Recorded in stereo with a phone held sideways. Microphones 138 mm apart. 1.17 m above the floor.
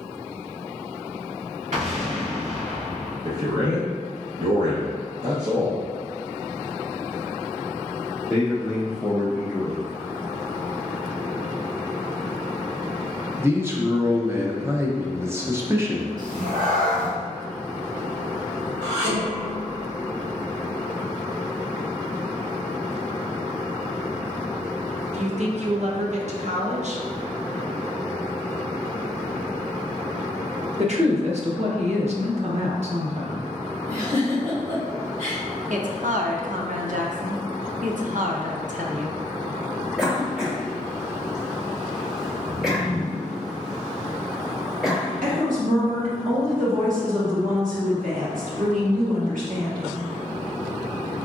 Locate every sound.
1.7 s an explosion: 65° right (ahead or behind), 1.9 m
3.2 s a man speaking: 50° right (ahead or behind), 0.9 m
8.3 s a man speaking: 5° right (ahead or behind), 0.6 m
13.4 s a man speaking: 20° right (ahead or behind), 0.7 m
16.2 s a cat meowing: 70° right (ahead or behind), 1.4 m
18.8 s dishes clattering: 60° right (ahead or behind), 1.9 m
25.1 s a woman speaking: 55° right (ahead or behind), 0.7 m
30.8 s a woman speaking: 55° right (ahead or behind), 0.8 m
33.9 s a giggle: 60° right (ahead or behind), 1.4 m
35.7 s a woman speaking: 70° right (ahead or behind), 0.6 m
40.0 s a cough: 5° right (ahead or behind), 1.1 m
45.2 s a woman speaking: 75° right (ahead or behind), 1.3 m